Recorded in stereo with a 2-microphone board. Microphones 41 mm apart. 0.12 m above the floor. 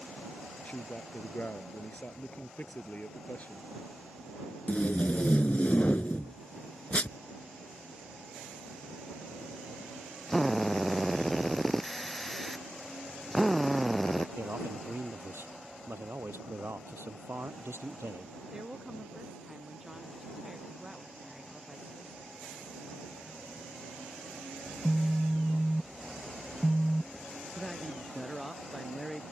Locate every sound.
0.7 s a man speaking: 40° left (ahead or behind)
4.7 s tape being pulled: 40° left (ahead or behind)
10.3 s a drill: 5° left (ahead or behind)
14.4 s a man speaking: 65° right (ahead or behind)
18.4 s a woman speaking: 20° right (ahead or behind)
24.7 s a phone buzzing: 15° left (ahead or behind)
27.6 s a man speaking: 15° left (ahead or behind)